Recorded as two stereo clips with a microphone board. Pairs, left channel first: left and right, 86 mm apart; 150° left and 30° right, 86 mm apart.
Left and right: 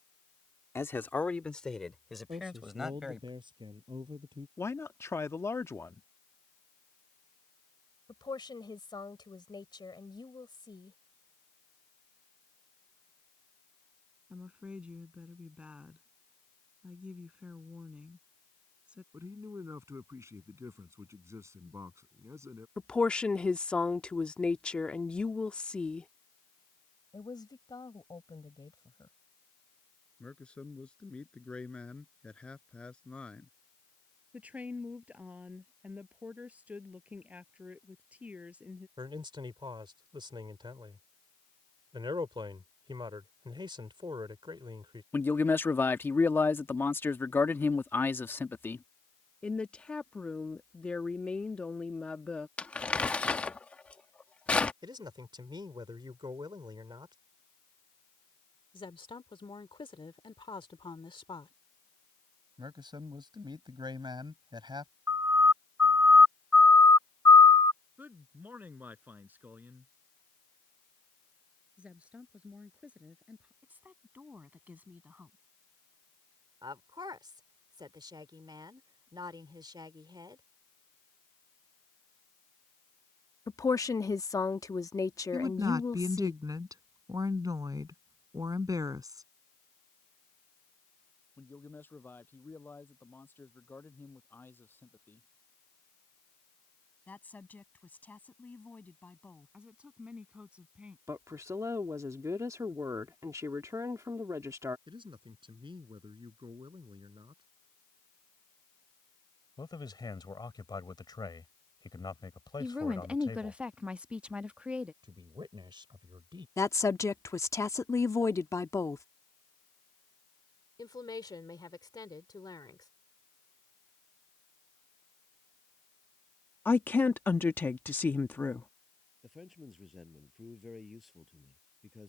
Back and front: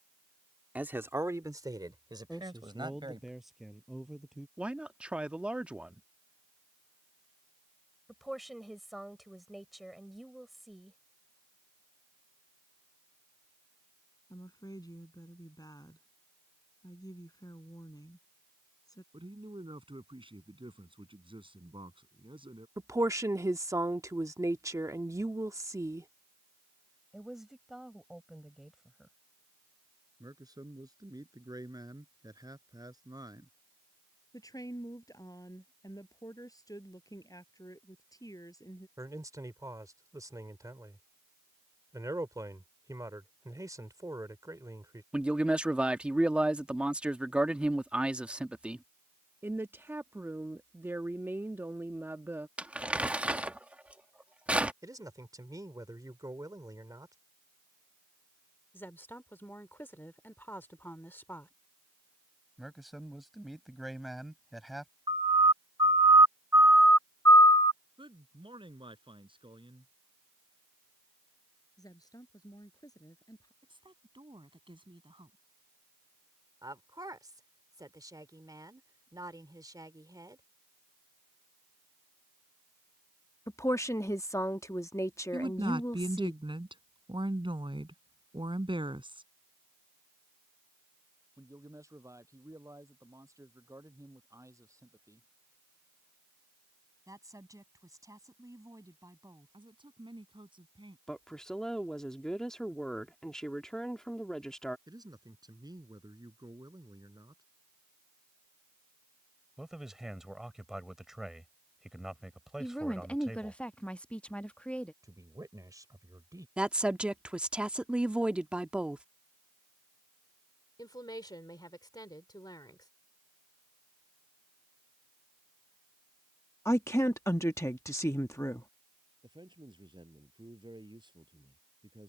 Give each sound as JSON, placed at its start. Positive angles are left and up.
{"t": 0.8, "sound": "a man speaking", "azimuth_deg": 40}
{"t": 2.3, "sound": "a man speaking", "azimuth_deg": -115}
{"t": 4.6, "sound": "a man speaking", "azimuth_deg": 40}
{"t": 8.1, "sound": "a woman speaking", "azimuth_deg": 60}
{"t": 14.3, "sound": "a woman speaking", "azimuth_deg": -165}
{"t": 19.1, "sound": "a man speaking", "azimuth_deg": -35}
{"t": 22.8, "sound": "a woman speaking", "azimuth_deg": 15}
{"t": 27.1, "sound": "a woman speaking", "azimuth_deg": 55}
{"t": 30.2, "sound": "a man speaking", "azimuth_deg": 10}
{"t": 34.3, "sound": "a woman speaking", "azimuth_deg": -165}
{"t": 39.0, "sound": "a man speaking", "azimuth_deg": -75}
{"t": 45.1, "sound": "a man speaking", "azimuth_deg": 40}
{"t": 49.4, "sound": "a woman speaking", "azimuth_deg": 20}
{"t": 52.6, "sound": "crumpling", "azimuth_deg": 30}
{"t": 54.8, "sound": "a man speaking", "azimuth_deg": -70}
{"t": 58.7, "sound": "a woman speaking", "azimuth_deg": 85}
{"t": 62.6, "sound": "a man speaking", "azimuth_deg": -120}
{"t": 65.1, "sound": "a siren", "azimuth_deg": -30}
{"t": 68.0, "sound": "a man speaking", "azimuth_deg": -20}
{"t": 71.8, "sound": "a woman speaking", "azimuth_deg": -165}
{"t": 73.6, "sound": "a woman speaking", "azimuth_deg": -20}
{"t": 76.6, "sound": "a woman speaking", "azimuth_deg": -65}
{"t": 83.5, "sound": "a woman speaking", "azimuth_deg": 115}
{"t": 85.3, "sound": "a woman speaking", "azimuth_deg": -45}
{"t": 91.4, "sound": "a man speaking", "azimuth_deg": 25}
{"t": 97.1, "sound": "a woman speaking", "azimuth_deg": 20}
{"t": 99.5, "sound": "a woman speaking", "azimuth_deg": -15}
{"t": 101.1, "sound": "a woman speaking", "azimuth_deg": -130}
{"t": 104.9, "sound": "a man speaking", "azimuth_deg": -70}
{"t": 109.6, "sound": "a man speaking", "azimuth_deg": 55}
{"t": 112.6, "sound": "a woman speaking", "azimuth_deg": -150}
{"t": 115.0, "sound": "a woman speaking", "azimuth_deg": -75}
{"t": 116.6, "sound": "a woman speaking", "azimuth_deg": 45}
{"t": 120.8, "sound": "a woman speaking", "azimuth_deg": 120}
{"t": 126.7, "sound": "a woman speaking", "azimuth_deg": 135}
{"t": 129.2, "sound": "a man speaking", "azimuth_deg": 0}